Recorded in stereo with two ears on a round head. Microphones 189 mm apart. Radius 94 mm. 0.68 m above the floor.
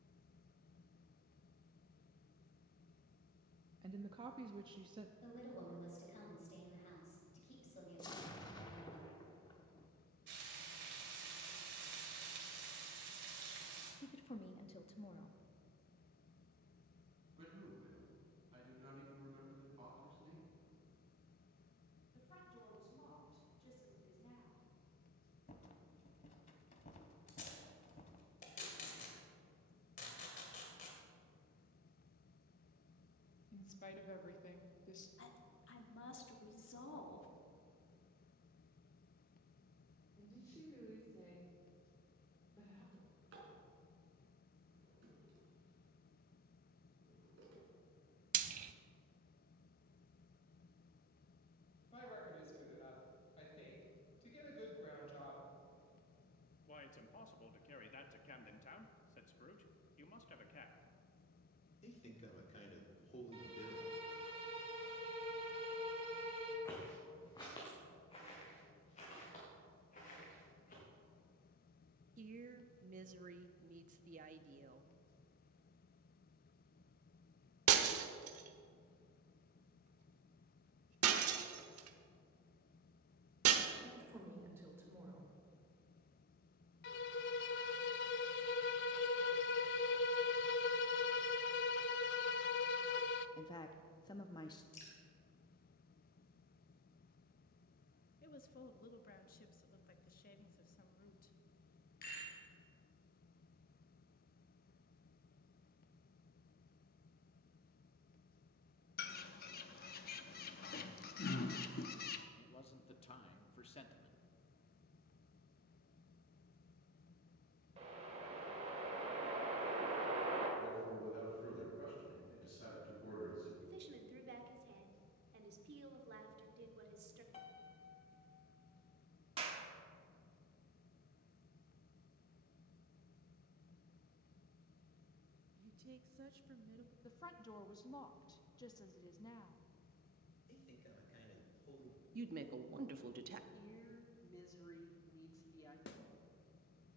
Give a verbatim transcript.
And in the copies which you sent. The little woman was to come and stay in the house, to keep Sylvia quiet and from yelling. Keep it for me until tomorrow. But who? I do not even remember the father's name. The front door was locked, just as it is now. In spite of everything, this... I, I must resolve. And did she really say that? My record is good enough, I think, to get a good ground job. Why, it's impossible to carry that to Camden Town, said Scrooge. You must have a cab. They think I'm a kind of holy bill. Here, misery meets the ideal. Keep it for me until tomorrow. In fact, some of my... It was full of little brown chips that looked like the shavings of some root. It wasn't the time for sentiment. Therefore, without further questioning, I decided to order its... The fisherman threw back his head, and his peal of laughter did what his stern... You take such formidable... The front door was locked, just as it is now. They think I'm a kind of holy... You'd make a wonderful detective. Here, misery meets the ideal.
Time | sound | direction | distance
3.8 | a woman speaking | 25° right (ahead or behind) | 0.6 m
5.2 | a woman speaking | 35° left (ahead or behind) | 3.5 m
8.0 | an explosion | 20° left (ahead or behind) | 0.9 m
10.3 | frying | 60° right (ahead or behind) | 3 m
14.0 | a woman speaking | 30° left (ahead or behind) | 1.0 m
17.4 | a man speaking | 30° right (ahead or behind) | 6 m
22.1 | a woman speaking | 30° left (ahead or behind) | 5.5 m
25.5 | a rattle | 35° left (ahead or behind) | 1.0 m
27.3 | tape being pulled | 40° left (ahead or behind) | 2 m
33.5 | a woman speaking | 40° left (ahead or behind) | 1.2 m
35.2 | a woman speaking | 65° left (ahead or behind) | 1.2 m
40.2 | a woman speaking | 20° left (ahead or behind) | 2.5 m
42.9 | a drawer | 65° right (ahead or behind) | 4.5 m
48.3 | frying | 40° right (ahead or behind) | 0.7 m
51.9 | a woman speaking | 30° left (ahead or behind) | 3.5 m
56.7 | a man speaking | 40° left (ahead or behind) | 1.0 m
61.8 | a man speaking | 35° left (ahead or behind) | 2.0 m
63.3 | a violin | 30° right (ahead or behind) | 2 m
66.7 | footsteps | 15° left (ahead or behind) | 3.5 m
72.2 | a woman speaking | 40° right (ahead or behind) | 0.7 m
77.7 | breaking glass | 85° right | 1.1 m
83.8 | a woman speaking | 15° right (ahead or behind) | 3 m
86.8 | a violin | 60° left (ahead or behind) | 0.5 m
93.4 | a woman speaking | 20° left (ahead or behind) | 0.5 m
94.7 | dripping | 45° left (ahead or behind) | 3 m
98.2 | a woman speaking | 45° left (ahead or behind) | 0.7 m
102.0 | a rattle | 50° left (ahead or behind) | 3.5 m
109.0 | a bird | 50° left (ahead or behind) | 0.7 m
112.4 | a man speaking | 30° left (ahead or behind) | 0.9 m
117.8 | a whoosh | 35° right (ahead or behind) | 2.5 m
120.6 | a man speaking | 55° left (ahead or behind) | 5.5 m
123.6 | a woman speaking | 60° right (ahead or behind) | 1.6 m
127.3 | a piano | 30° left (ahead or behind) | 0.9 m
129.4 | a clap | 30° right (ahead or behind) | 1.4 m
135.6 | a woman speaking | 50° right (ahead or behind) | 0.7 m
137.0 | a woman speaking | 20° left (ahead or behind) | 0.6 m
140.5 | a man speaking | 50° left (ahead or behind) | 2.5 m
142.2 | a woman speaking | 45° right (ahead or behind) | 0.8 m
143.5 | a woman speaking | 20° left (ahead or behind) | 1.1 m
145.9 | a snare drum | 60° left (ahead or behind) | 0.9 m